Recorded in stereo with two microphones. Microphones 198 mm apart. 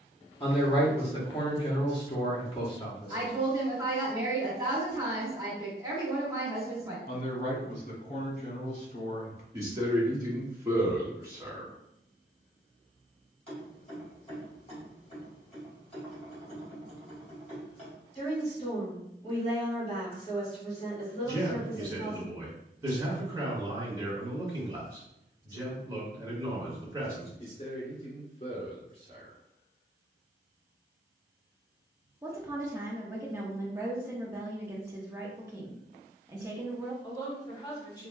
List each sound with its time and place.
0.4 s a man speaking: 25° left (ahead or behind), 0.9 m
3.1 s a woman speaking: 20° right (ahead or behind), 1.2 m
7.1 s a man speaking: 40° left (ahead or behind), 1.4 m
9.5 s a man speaking: 15° right (ahead or behind), 1.2 m
13.5 s keys jangling: 30° left (ahead or behind), 1.9 m
18.1 s a woman speaking: 30° left (ahead or behind), 1.7 m
21.2 s a man speaking: 15° right (ahead or behind), 1.8 m
27.4 s a man speaking: 35° left (ahead or behind), 1.9 m
32.2 s a woman speaking: 15° right (ahead or behind), 0.9 m
37.0 s a woman speaking: 20° left (ahead or behind), 0.9 m